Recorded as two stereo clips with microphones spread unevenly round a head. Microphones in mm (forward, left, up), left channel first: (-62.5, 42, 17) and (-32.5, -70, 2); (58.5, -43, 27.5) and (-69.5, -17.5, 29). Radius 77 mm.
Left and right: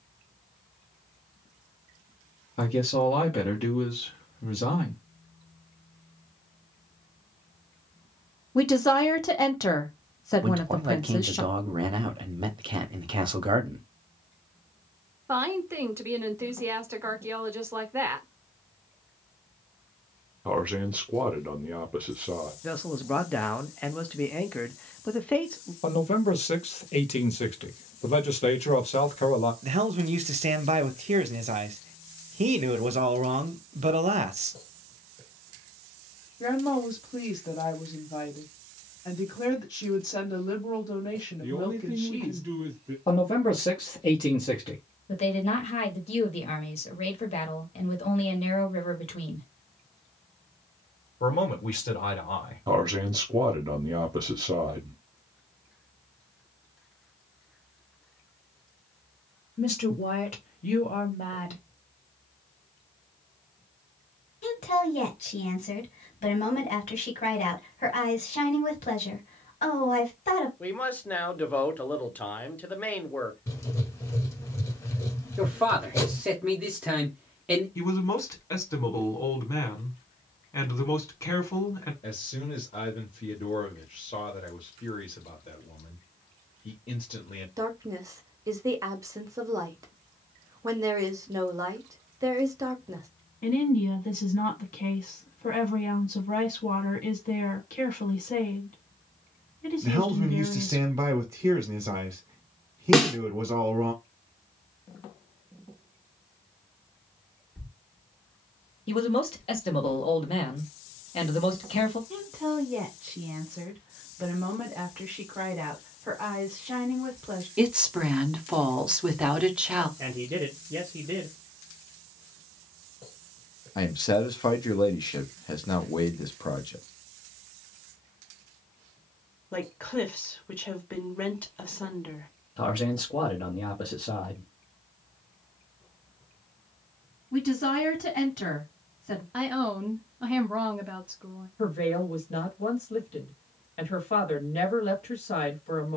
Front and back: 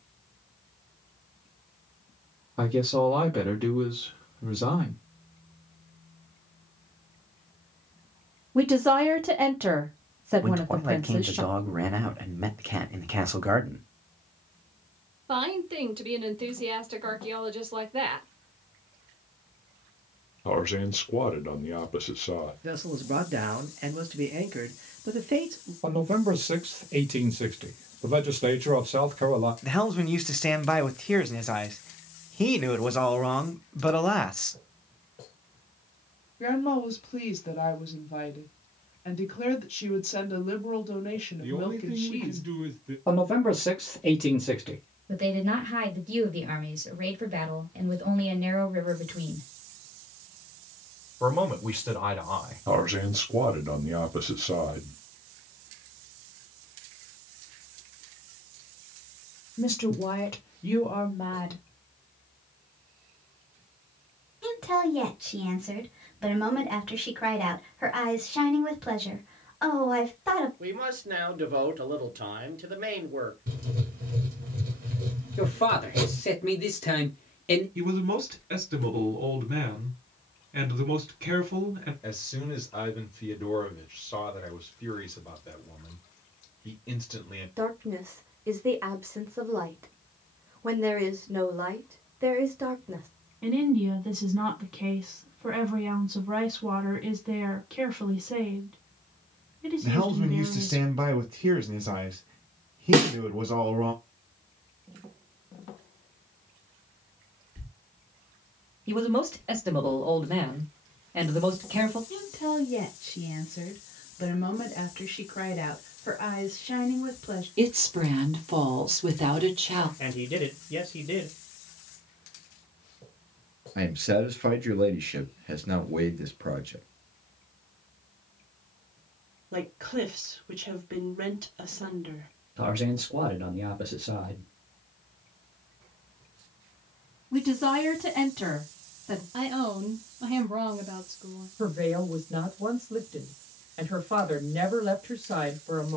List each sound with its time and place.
2.6 s a woman speaking: 100° left, 1.1 m
8.6 s a woman speaking: 100° left, 0.5 m
10.4 s a man speaking: 120° right, 0.8 m
15.3 s a woman speaking: 145° right, 0.9 m
20.4 s a man speaking: 10° left, 0.5 m
22.6 s a man speaking: straight behind, 0.5 m
25.8 s a man speaking: 120° left, 0.7 m
29.6 s a man speaking: 95° right, 0.6 m
36.4 s a woman speaking: 40° left, 1.0 m
41.4 s a man speaking: 135° right, 0.8 m
43.1 s a man speaking: 75° left, 0.8 m
45.1 s a woman speaking: 130° left, 1.3 m
51.2 s a man speaking: 90° left, 1.4 m
52.7 s a man speaking: 130° right, 0.8 m
59.6 s a woman speaking: 60° left, 1.0 m
64.4 s a woman speaking: 85° left, 1.6 m
70.6 s a man speaking: straight behind, 0.9 m
73.5 s writing: 170° left, 1.2 m
75.4 s a man speaking: 10° left, 0.8 m
77.8 s a man speaking: 160° left, 1.7 m
82.0 s a man speaking: 70° left, 1.1 m
87.6 s a woman speaking: 130° right, 0.8 m
93.4 s a woman speaking: 80° left, 1.6 m
99.8 s a man speaking: 130° right, 0.9 m
102.9 s a snare drum: 175° right, 0.9 m
107.6 s a thud: 55° left, 1.4 m
108.9 s a man speaking: 95° left, 1.0 m
112.1 s a woman speaking: 5° left, 1.0 m
117.6 s a woman speaking: 160° right, 0.8 m
120.0 s a man speaking: 15° right, 0.6 m
123.8 s a man speaking: 155° left, 0.7 m
129.5 s a woman speaking: 175° left, 1.1 m
132.6 s a man speaking: 150° left, 1.0 m
137.3 s a woman speaking: 75° left, 1.4 m
139.3 s a woman speaking: 155° right, 0.5 m
141.6 s a woman speaking: 120° left, 1.4 m